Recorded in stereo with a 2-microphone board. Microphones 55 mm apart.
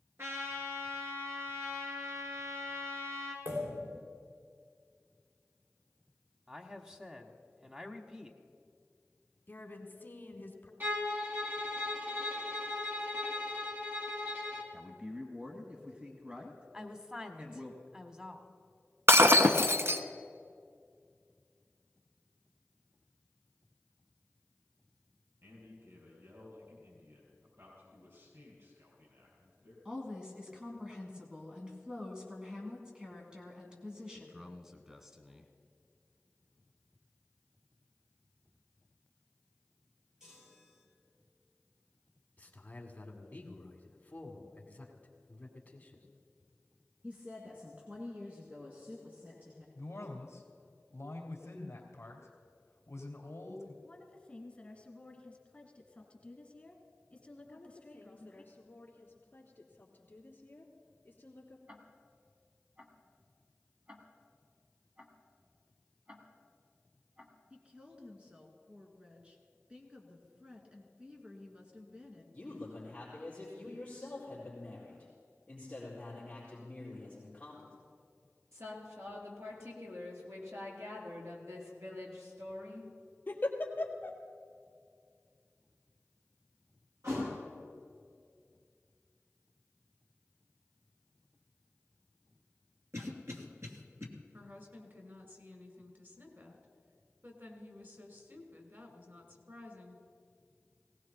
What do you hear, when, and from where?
0.2 s a trumpet: 55° right (ahead or behind), 2 m
3.5 s a pop: 85° right, 3.5 m
6.5 s a man speaking: 20° right (ahead or behind), 1.0 m
9.5 s a woman speaking: 40° left (ahead or behind), 1.6 m
10.8 s a violin: 45° right (ahead or behind), 2.5 m
14.7 s a man speaking: 20° right (ahead or behind), 1.1 m
16.7 s a woman speaking: 15° right (ahead or behind), 1.0 m
19.1 s breaking glass: 55° right (ahead or behind), 0.7 m
25.4 s a man speaking: 65° right (ahead or behind), 5 m
29.9 s a woman speaking: 15° right (ahead or behind), 1.8 m
34.1 s a man speaking: 10° right (ahead or behind), 1.5 m
40.2 s a chime: 10° right (ahead or behind), 4.5 m
42.4 s a man speaking: 30° left (ahead or behind), 1.9 m
47.0 s a woman speaking: 30° right (ahead or behind), 1.8 m
49.8 s a man speaking: 60° left (ahead or behind), 3 m
53.8 s a woman speaking: 20° left (ahead or behind), 1.7 m
57.4 s a woman speaking: 35° left (ahead or behind), 3.5 m
61.7 s ticking: 25° right (ahead or behind), 1.7 m
67.5 s a woman speaking: 20° right (ahead or behind), 2 m
72.3 s a man speaking: 20° left (ahead or behind), 4 m
78.5 s a woman speaking: 65° right (ahead or behind), 3.5 m
83.3 s a giggle: 40° left (ahead or behind), 1.5 m
87.0 s a thud: 65° right (ahead or behind), 7.5 m
92.9 s a cough: 60° right (ahead or behind), 2.5 m
94.3 s a woman speaking: 45° right (ahead or behind), 2 m